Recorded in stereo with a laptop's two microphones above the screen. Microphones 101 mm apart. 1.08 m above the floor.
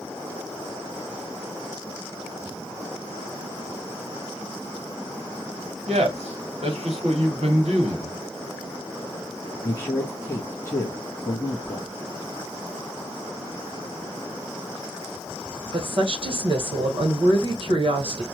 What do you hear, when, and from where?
5.9 s a man speaking: 75° right (ahead or behind), 1.1 m
9.6 s a man speaking: 20° left (ahead or behind), 0.8 m
15.7 s a woman speaking: 55° right (ahead or behind), 1.1 m